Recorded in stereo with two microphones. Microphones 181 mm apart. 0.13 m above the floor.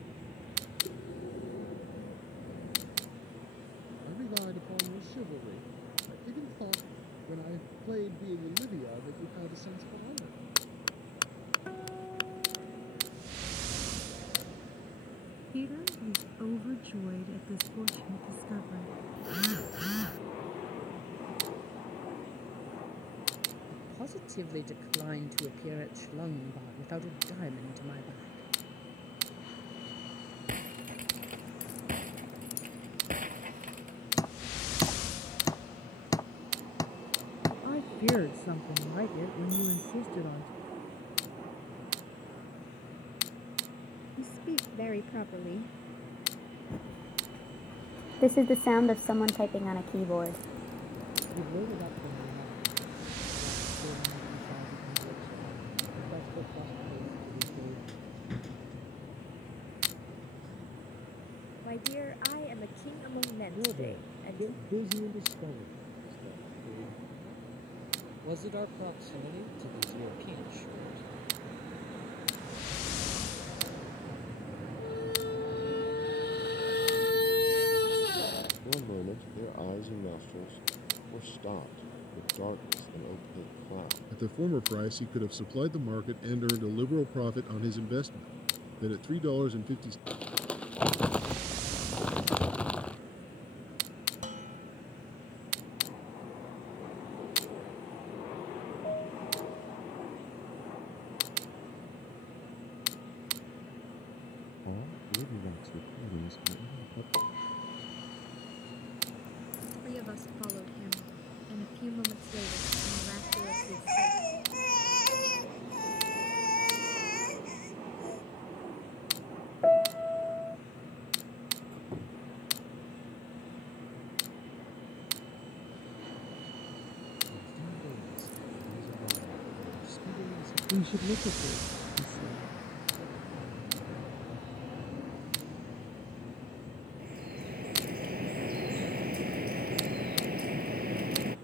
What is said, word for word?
I relied upon your chivalry. I even thought when I played being Olivia that you had a sense of honor. Peter was overjoyed at this fortunate discovery. I positively declined to appear at Schlangenbad without a diamond to my back. I feared something like it when you insisted on it. You speak very properly. This is the sound of someone typing on a keyboard. You've loaded up the My dear, I am a king among men today. And get busy in discovery. Was it our proximity to these European shores? For a moment, their eyes and nostrils were stopped with darkness and opaque cloud. At the former price, he could have supplied the market and earned a liberal profit on his investment. Then at three dollars and fifty cents. Three of us followed him, and a few moments later, miraculously safe. We should look at this, he said.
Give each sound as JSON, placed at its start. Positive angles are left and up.
{"t": 0.8, "sound": "breathing", "side_deg": 80}
{"t": 4.0, "sound": "a man speaking", "side_deg": -75}
{"t": 10.2, "sound": "a clap", "side_deg": 25}
{"t": 11.7, "sound": "a guitar", "side_deg": 5}
{"t": 15.5, "sound": "a woman speaking", "side_deg": -10}
{"t": 19.2, "sound": "a phone buzzing", "side_deg": 0}
{"t": 23.7, "sound": "a woman speaking", "side_deg": -20}
{"t": 30.5, "sound": "breaking glass", "side_deg": -50}
{"t": 34.2, "sound": "hammering", "side_deg": 20}
{"t": 37.6, "sound": "a woman speaking", "side_deg": 75}
{"t": 39.5, "sound": "a doorbell", "side_deg": -35}
{"t": 44.2, "sound": "a woman speaking", "side_deg": 55}
{"t": 46.7, "sound": "typing on a keyboard", "side_deg": 5}
{"t": 51.3, "sound": "a man speaking", "side_deg": -60}
{"t": 57.9, "sound": "a rattle", "side_deg": 0}
{"t": 61.6, "sound": "a woman speaking", "side_deg": 65}
{"t": 63.5, "sound": "a man speaking", "side_deg": -30}
{"t": 68.2, "sound": "a man speaking", "side_deg": -60}
{"t": 74.8, "sound": "a squeak", "side_deg": 70}
{"t": 78.7, "sound": "a man speaking", "side_deg": 45}
{"t": 84.1, "sound": "a man speaking", "side_deg": -30}
{"t": 90.1, "sound": "crumpling", "side_deg": 5}
{"t": 94.2, "sound": "dishes clattering", "side_deg": -45}
{"t": 98.8, "sound": "a piano", "side_deg": 50}
{"t": 104.7, "sound": "a man speaking", "side_deg": 70}
{"t": 107.1, "sound": "a piano", "side_deg": 50}
{"t": 109.6, "sound": "a woman speaking", "side_deg": 0}
{"t": 113.2, "sound": "a baby crying", "side_deg": 55}
{"t": 119.6, "sound": "a piano", "side_deg": 0}
{"t": 121.6, "sound": "a squeak", "side_deg": -30}
{"t": 127.3, "sound": "a man speaking", "side_deg": 60}
{"t": 130.7, "sound": "a woman speaking", "side_deg": -30}
{"t": 137.0, "sound": "dripping", "side_deg": -60}